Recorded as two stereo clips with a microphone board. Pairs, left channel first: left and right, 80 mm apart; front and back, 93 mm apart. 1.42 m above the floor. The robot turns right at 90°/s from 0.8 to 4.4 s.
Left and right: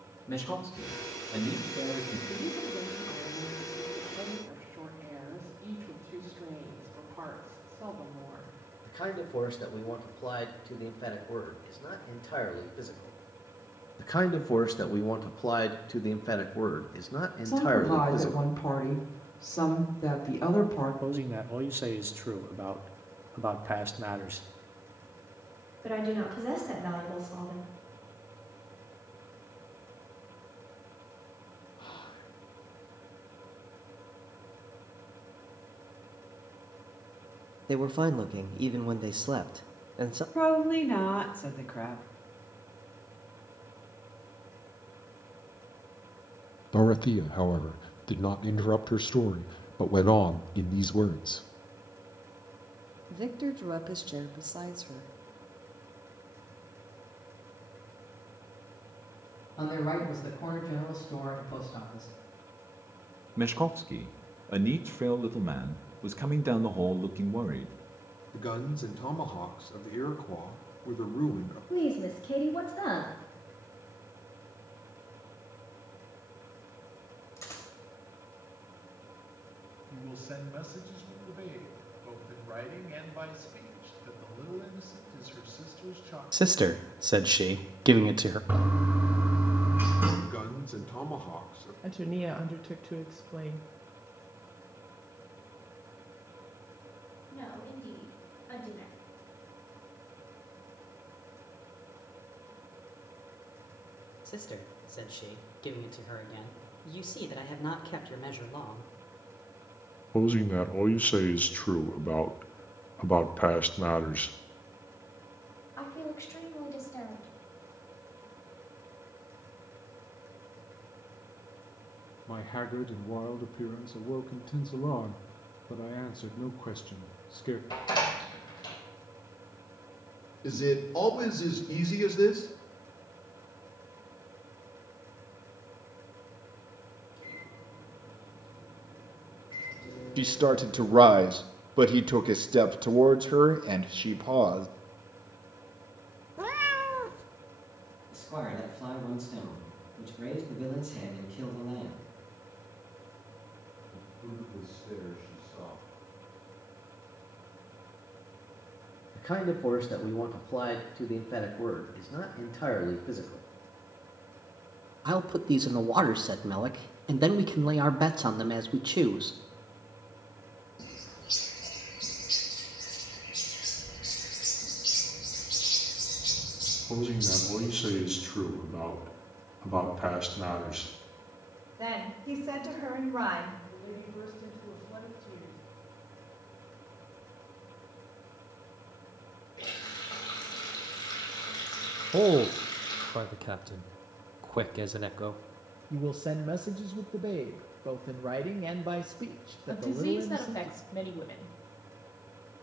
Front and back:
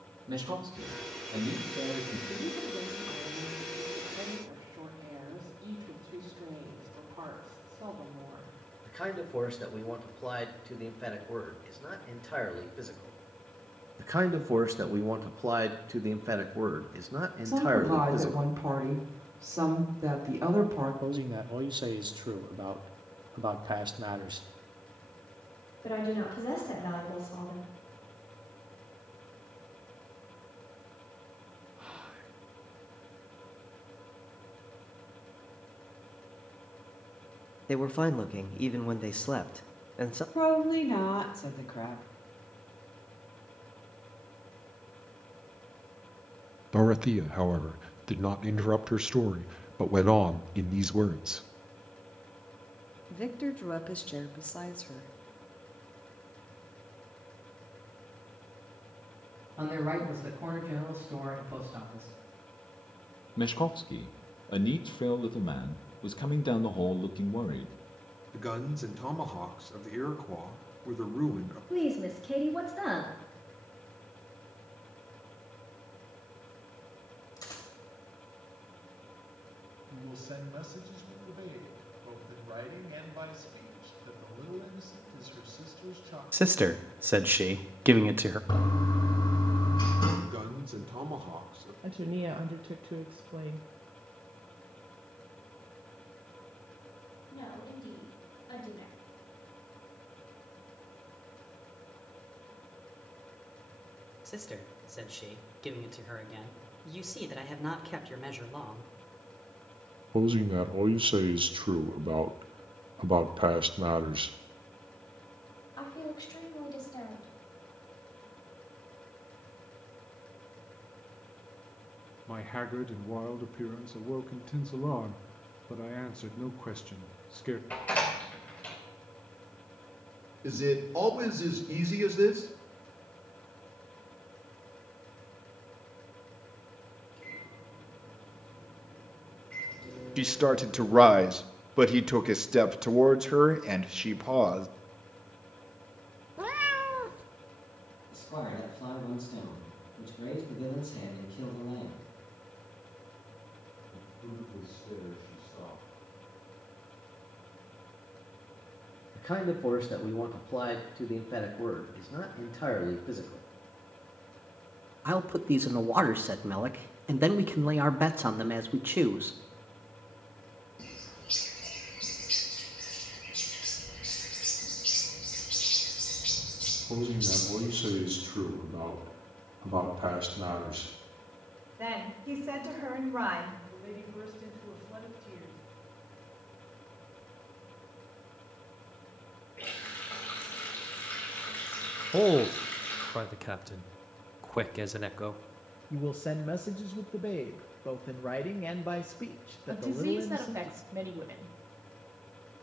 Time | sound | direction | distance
0.3 | a man speaking | 145° left | 6.5 m
2.3 | a woman speaking | 30° left | 4 m
8.8 | a man speaking | 80° left | 2 m
14.0 | a man speaking | 125° left | 0.8 m
17.4 | a woman speaking | 130° left | 2.5 m
21.0 | a man speaking | 150° right | 1.0 m
25.8 | a woman speaking | 10° right | 4 m
31.8 | whispering | 100° left | 0.8 m
37.7 | a man speaking | 75° right | 0.7 m
40.4 | a woman speaking | 25° left | 2 m
46.7 | a man speaking | 100° left | 0.5 m
53.1 | a woman speaking | 75° right | 0.9 m
59.6 | a man speaking | 120° left | 7 m
63.4 | a man speaking | 30° right | 0.8 m
68.3 | a man speaking | 90° left | 1.3 m
71.7 | a woman speaking | 90° left | 2 m
77.4 | a dropped coin | 40° left | 3 m
79.9 | a man speaking | 155° right | 4 m
86.3 | a man speaking | 115° right | 0.7 m
88.5 | a toilet flushing | 30° right | 6.5 m
90.2 | a man speaking | 160° left | 1.6 m
91.8 | a woman speaking | 170° right | 0.8 m
97.3 | a woman speaking | 30° left | 8 m
104.2 | a man speaking | 90° left | 1.6 m
110.1 | a man speaking | 160° left | 0.8 m
115.8 | a woman speaking | 40° left | 4 m
122.3 | a man speaking | 80° left | 0.7 m
127.7 | a door slam | 75° left | 5 m
130.4 | a man speaking | 120° left | 2 m
137.2 | a microwave | 80° left | 4 m
140.2 | a man speaking | 95° right | 0.6 m
146.4 | a cat meowing | 125° right | 0.6 m
148.1 | a man speaking | 10° right | 7.5 m
153.9 | a man speaking | 10° left | 9.5 m
159.2 | a man speaking | 45° left | 1.1 m
165.1 | a man speaking | 115° right | 0.9 m
170.8 | a bird | 75° left | 8.5 m
176.9 | a man speaking | 175° right | 4 m
181.8 | a woman speaking | 125° right | 3 m
183.7 | a woman speaking | 100° left | 9 m
189.6 | a running tap | 65° left | 5.5 m
192.1 | a man speaking | 90° right | 0.5 m
195.9 | a man speaking | 70° right | 0.7 m
199.7 | a woman speaking | 125° left | 1.9 m